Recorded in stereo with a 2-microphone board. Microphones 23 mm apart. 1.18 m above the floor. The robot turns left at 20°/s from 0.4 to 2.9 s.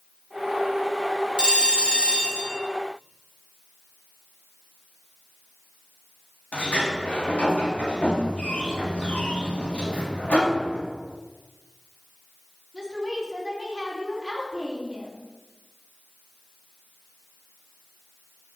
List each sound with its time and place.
1.4 s a bell: 35° left (ahead or behind), 3 m; by 2.5 s 60° left (ahead or behind), 3 m
6.5 s a sliding door: 70° left (ahead or behind), 3 m
12.7 s a woman speaking: 20° right (ahead or behind), 4.5 m